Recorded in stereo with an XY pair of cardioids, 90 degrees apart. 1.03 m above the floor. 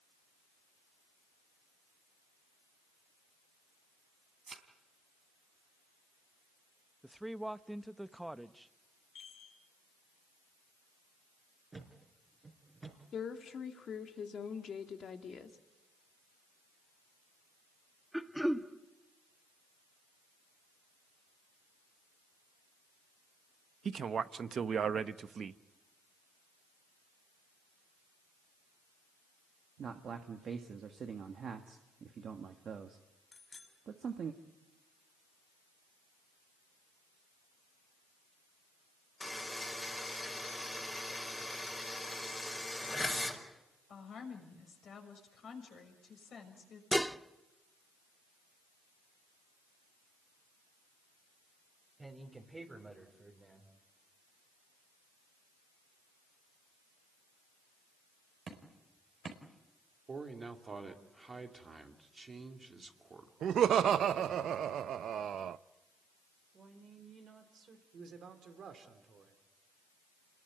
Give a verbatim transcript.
The three walked into the cottage. Nerve to recruit his own jaded ideas. He can watch until we are ready to flee. Not blackened faces or sitting on hats, if you don't like those. But something... A harmony established contrary to sense is... Pen, ink, and paper, muttered Ferdinand. Ori now thought it high time to change his court. Why name ye not, sir? He was about to rush on Tori.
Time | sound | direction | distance
4.5 | a thud | 45° right | 3.5 m
7.0 | a man speaking | 5° right | 0.9 m
9.2 | a chime | 60° left | 7 m
11.7 | a thud | 35° right | 5 m
13.1 | a woman speaking | 60° left | 2.5 m
18.1 | throat clearing | 5° right | 1.9 m
23.9 | a man speaking | 55° right | 1.0 m
29.8 | a man speaking | 60° right | 1.7 m
33.3 | a bicycle bell | 35° left | 6 m
39.2 | a buzzer | 30° left | 5.5 m
43.9 | a woman speaking | 55° left | 6.5 m
46.9 | dishes clattering | straight ahead | 1.4 m
52.0 | a man speaking | 30° right | 4.5 m
58.5 | hammering | 55° right | 4.5 m
60.1 | a man speaking | 40° right | 3 m
63.4 | laughter | 70° right | 0.7 m
66.5 | a woman speaking | 55° right | 4 m
67.9 | a man speaking | 60° right | 3.5 m